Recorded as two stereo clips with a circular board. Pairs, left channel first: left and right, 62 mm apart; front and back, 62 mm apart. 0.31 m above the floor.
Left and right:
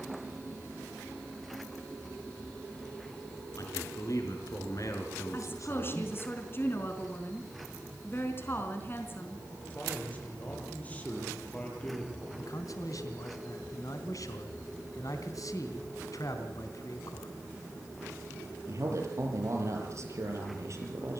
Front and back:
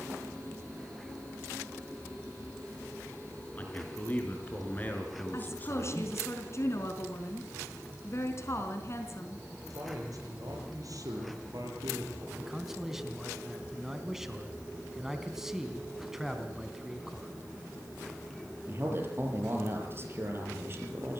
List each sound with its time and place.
3.6 s a man speaking: 65° left, 5.5 m
5.3 s a woman speaking: 40° left, 3.5 m
9.7 s a man speaking: 160° left, 7 m
12.4 s a man speaking: 100° left, 3 m
18.7 s a man speaking: 130° right, 6 m